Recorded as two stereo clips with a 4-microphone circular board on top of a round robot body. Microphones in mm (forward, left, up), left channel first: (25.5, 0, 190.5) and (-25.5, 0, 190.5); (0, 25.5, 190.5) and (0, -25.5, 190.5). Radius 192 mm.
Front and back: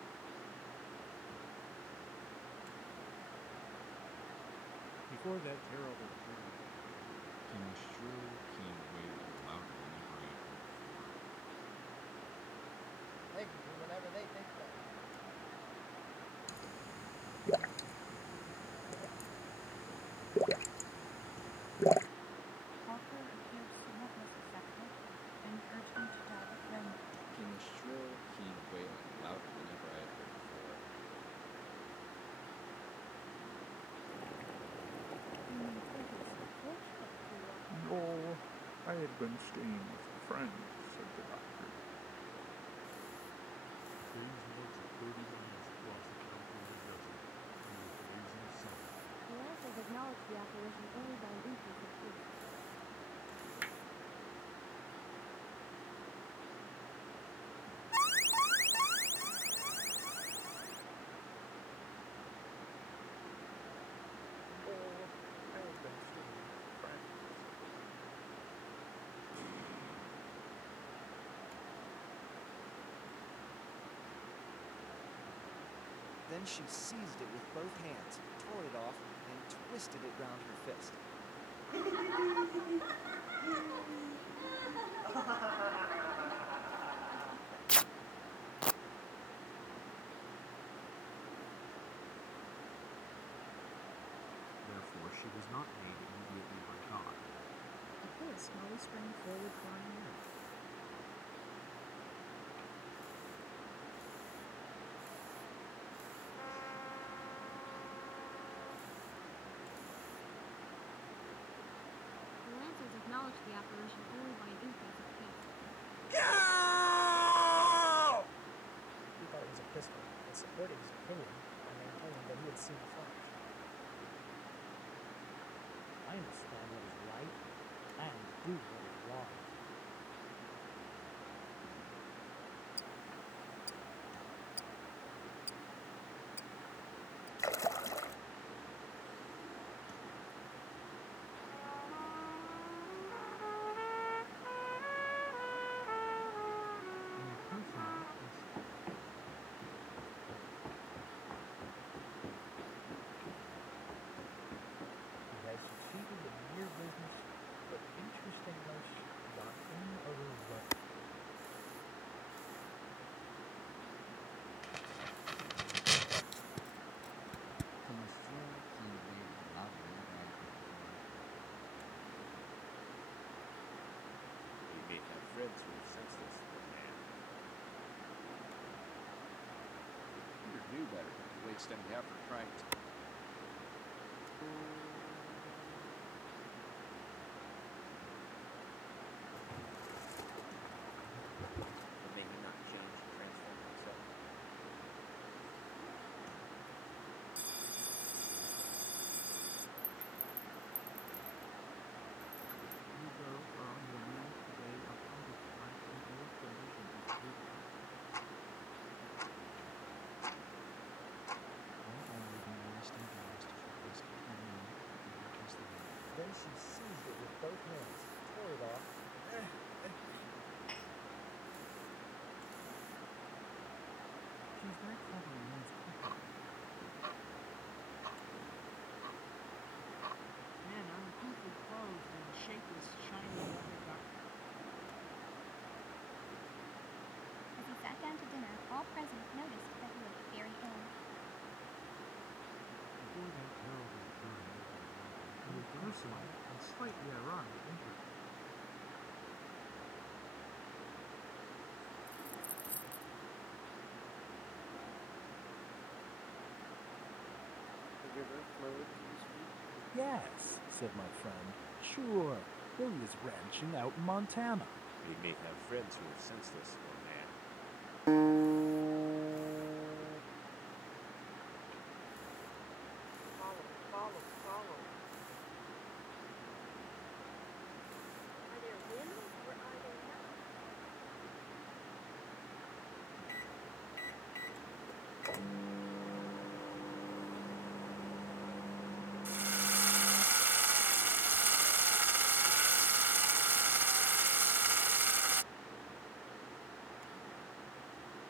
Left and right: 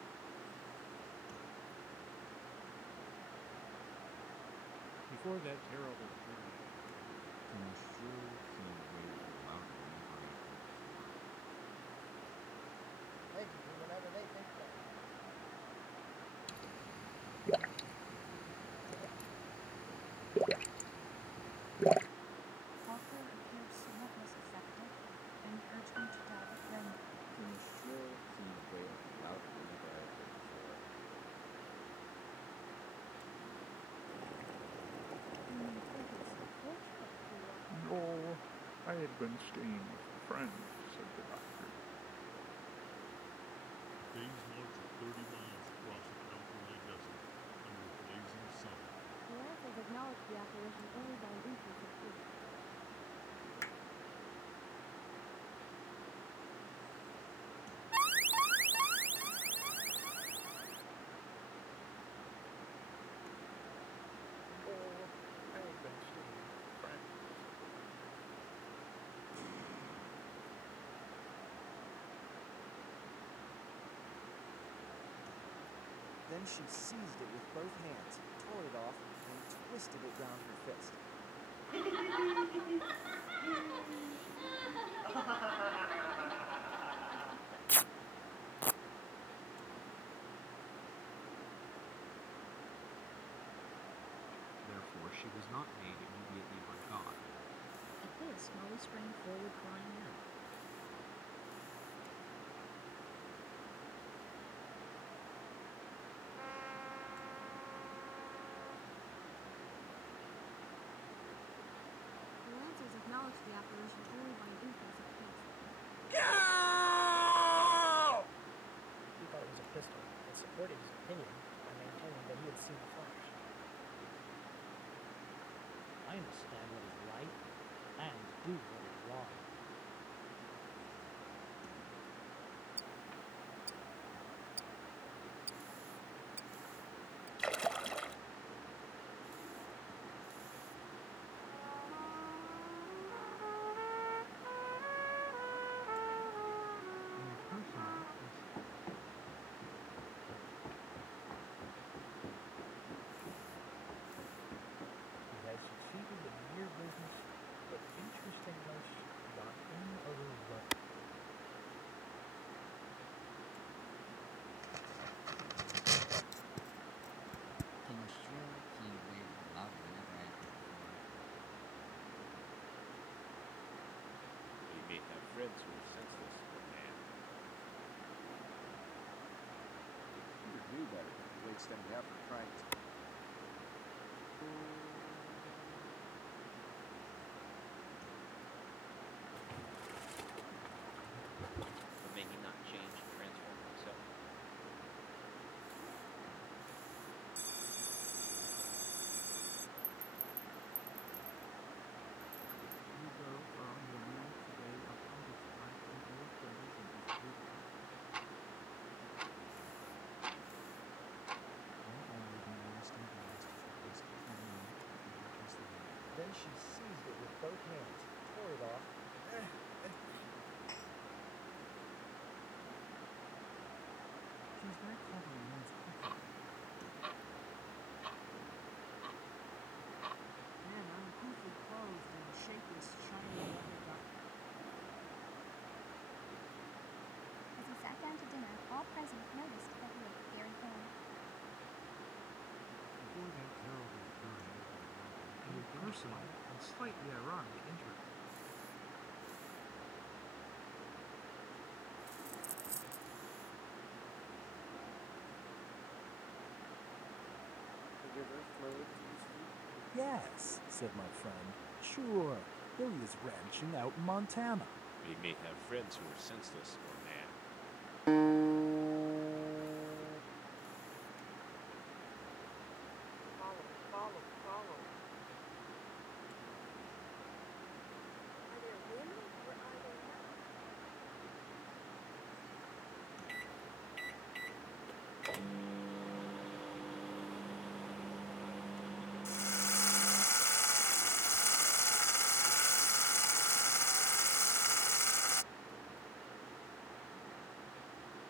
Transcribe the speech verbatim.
Before that terrible period. I'm sure can't wait louder whenever I They can do whatever they think so. Hawker appeared somewhat less effective and urged me to dive at random. I'm sure can't wait louder whenever I heard before. No, I had been staying with a friend, said the doctor. Days walked for thirty miles across the California desert under a blazing sun. The Lancers acknowledged the apparition only by an increase of proof. Then she seized it with both hands, tore it off, and twisted it round her fist. Therefore, she was not made immediately by God. At this, Molly sprang forward, crying out. Acknowledged the apparition only by an increase of pace. Go! He thought it was a pistol and supported his opinion by maintaining that he had seen the flash. I understand what is right and do what is wrong. Friends who are senseless, but man. Peter knew better than to waste any effort trying to. But may he not change and transform himself? You go from the man today upon this life and your condition is good. Then she seized it with both hands, tore it off. She's very clever and moves quickly. Men uncouthly clothed in shapeless, shiny leather garments. As he sat down to dinner, all present noticed that he looked very ill. Before that terrible burn, he was personal and slightly ironic injury. The river flowed to his feet? Yes, said my friend. Sure, Billy is ranching out in Montana. We may have friends who are senseless or mad. Follow, follow, follow. Are there winds or are there not?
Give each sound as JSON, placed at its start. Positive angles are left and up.
{"t": 5.1, "sound": "a man speaking", "azimuth_deg": -65}
{"t": 7.5, "sound": "a man speaking", "azimuth_deg": -85}
{"t": 13.3, "sound": "a man speaking", "azimuth_deg": -90}
{"t": 16.5, "sound": "a pop", "azimuth_deg": 20}
{"t": 22.8, "sound": "a woman speaking", "azimuth_deg": -55}
{"t": 25.9, "sound": "a piano", "azimuth_deg": -150}
{"t": 27.3, "sound": "a man speaking", "azimuth_deg": 95}
{"t": 34.1, "sound": "boiling", "azimuth_deg": -55}
{"t": 35.5, "sound": "a woman speaking", "azimuth_deg": 50}
{"t": 37.7, "sound": "a man speaking", "azimuth_deg": -150}
{"t": 44.0, "sound": "a man speaking", "azimuth_deg": 5}
{"t": 49.3, "sound": "a woman speaking", "azimuth_deg": 145}
{"t": 53.6, "sound": "hammering", "azimuth_deg": 120}
{"t": 57.9, "sound": "an alarm", "azimuth_deg": -35}
{"t": 64.5, "sound": "a man speaking", "azimuth_deg": -150}
{"t": 69.3, "sound": "an explosion", "azimuth_deg": -135}
{"t": 76.3, "sound": "a man speaking", "azimuth_deg": -90}
{"t": 81.7, "sound": "laughter", "azimuth_deg": -160}
{"t": 87.7, "sound": "tearing paper", "azimuth_deg": 60}
{"t": 94.6, "sound": "a man speaking", "azimuth_deg": -25}
{"t": 98.0, "sound": "a woman speaking", "azimuth_deg": 20}
{"t": 106.3, "sound": "a trumpet", "azimuth_deg": -30}
{"t": 112.5, "sound": "a woman speaking", "azimuth_deg": -70}
{"t": 116.1, "sound": "a scream", "azimuth_deg": 40}
{"t": 119.2, "sound": "a man speaking", "azimuth_deg": -35}
{"t": 126.0, "sound": "a man speaking", "azimuth_deg": -20}
{"t": 132.8, "sound": "ticking", "azimuth_deg": -45}
{"t": 137.4, "sound": "a splash", "azimuth_deg": 15}
{"t": 141.4, "sound": "a trumpet", "azimuth_deg": -70}
{"t": 147.1, "sound": "a man speaking", "azimuth_deg": 25}
{"t": 148.6, "sound": "running footsteps", "azimuth_deg": 120}
{"t": 155.3, "sound": "a man speaking", "azimuth_deg": 45}
{"t": 160.7, "sound": "a clap", "azimuth_deg": -5}
{"t": 164.6, "sound": "tearing paper", "azimuth_deg": -95}
{"t": 166.3, "sound": "tape being pulled", "azimuth_deg": 85}
{"t": 167.8, "sound": "a man speaking", "azimuth_deg": 5}
{"t": 174.7, "sound": "a man speaking", "azimuth_deg": -35}
{"t": 180.4, "sound": "a man speaking", "azimuth_deg": 95}
{"t": 182.7, "sound": "a clap", "azimuth_deg": 135}
{"t": 184.4, "sound": "a guitar", "azimuth_deg": 65}
{"t": 189.3, "sound": "boiling", "azimuth_deg": -5}
{"t": 192.0, "sound": "a man speaking", "azimuth_deg": -25}
{"t": 197.4, "sound": "a bell", "azimuth_deg": -125}
{"t": 199.8, "sound": "a rattle", "azimuth_deg": -95}
{"t": 202.9, "sound": "a woman speaking", "azimuth_deg": 55}
{"t": 207.1, "sound": "ticking", "azimuth_deg": -20}
{"t": 211.8, "sound": "a man speaking", "azimuth_deg": 75}
{"t": 216.1, "sound": "a man speaking", "azimuth_deg": -20}
{"t": 219.2, "sound": "crying", "azimuth_deg": -135}
{"t": 220.7, "sound": "dishes clattering", "azimuth_deg": 65}
{"t": 224.6, "sound": "a man speaking", "azimuth_deg": 50}
{"t": 226.0, "sound": "ticking", "azimuth_deg": -155}
{"t": 230.6, "sound": "a woman speaking", "azimuth_deg": -65}
{"t": 233.0, "sound": "a whoosh", "azimuth_deg": -145}
{"t": 237.6, "sound": "a woman speaking", "azimuth_deg": 65}
{"t": 243.0, "sound": "a man speaking", "azimuth_deg": 15}
{"t": 245.4, "sound": "a man speaking", "azimuth_deg": 0}
{"t": 252.1, "sound": "a dropped coin", "azimuth_deg": -60}
{"t": 258.0, "sound": "a man speaking", "azimuth_deg": 65}
{"t": 259.9, "sound": "a man speaking", "azimuth_deg": -130}
{"t": 265.0, "sound": "a man speaking", "azimuth_deg": -175}
{"t": 268.1, "sound": "a guitar", "azimuth_deg": -165}
{"t": 273.4, "sound": "a woman speaking", "azimuth_deg": 40}
{"t": 278.5, "sound": "a woman speaking", "azimuth_deg": 60}
{"t": 283.3, "sound": "a microwave", "azimuth_deg": -5}
{"t": 289.2, "sound": "a drill", "azimuth_deg": 130}